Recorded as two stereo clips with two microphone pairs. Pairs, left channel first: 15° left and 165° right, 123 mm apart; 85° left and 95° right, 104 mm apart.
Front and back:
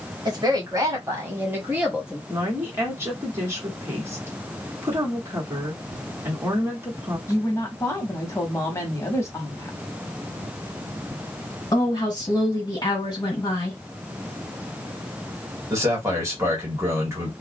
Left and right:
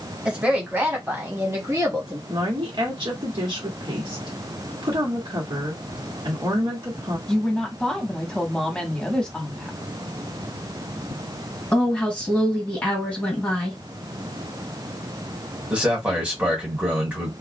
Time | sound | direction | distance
0.2 | a woman speaking | 170° right | 1.2 m
2.3 | a woman speaking | 100° right | 1.5 m
7.3 | a woman speaking | 15° left | 1.0 m
11.7 | a woman speaking | 15° left | 1.7 m
15.7 | a man speaking | 150° right | 1.5 m